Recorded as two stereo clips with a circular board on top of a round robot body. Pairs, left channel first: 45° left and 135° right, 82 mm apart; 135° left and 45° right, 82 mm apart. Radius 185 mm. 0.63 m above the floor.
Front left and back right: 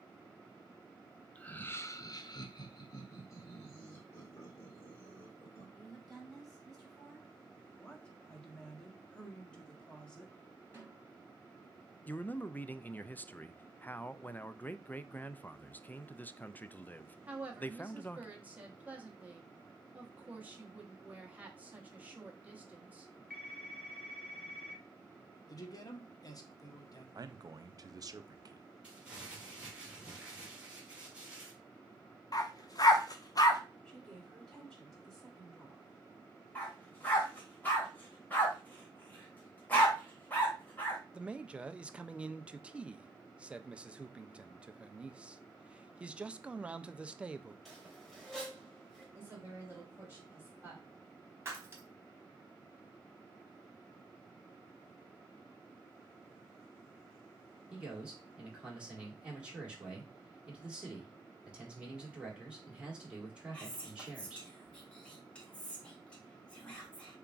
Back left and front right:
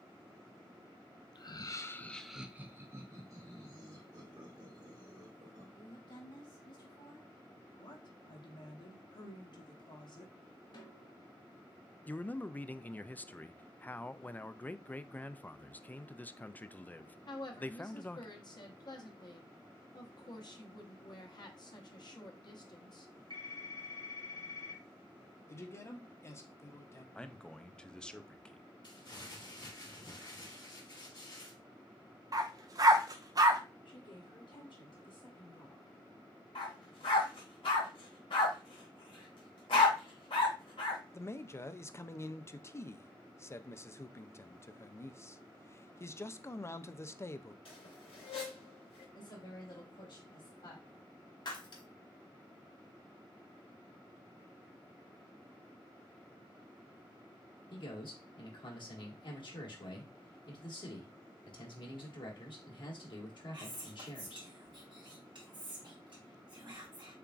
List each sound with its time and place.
1.4 s laughter: 120° left, 0.8 m; by 5.6 s 15° right, 3 m
5.7 s a woman speaking: 140° left, 4 m
7.8 s a woman speaking: 125° left, 1.5 m
10.7 s a snare drum: 155° left, 3.5 m
12.1 s a man speaking: 90° left, 0.5 m
17.3 s a woman speaking: 155° left, 1.2 m
23.3 s a phone ringing: 35° right, 1.7 m
25.5 s a man speaking: 80° left, 1.0 m
27.1 s a man speaking: 150° right, 0.7 m
28.8 s crumpling: 155° left, 2.5 m
32.3 s a dog barking: straight ahead, 0.5 m
33.9 s a woman speaking: 135° left, 3 m
36.5 s a dog barking: 115° left, 0.9 m
41.1 s a man speaking: 160° left, 0.6 m
47.6 s a squeak: 135° left, 0.7 m
49.1 s a woman speaking: 160° left, 3 m
51.5 s breaking glass: 165° left, 1.1 m
57.7 s a man speaking: 150° left, 1.9 m
63.5 s whispering: 30° right, 2 m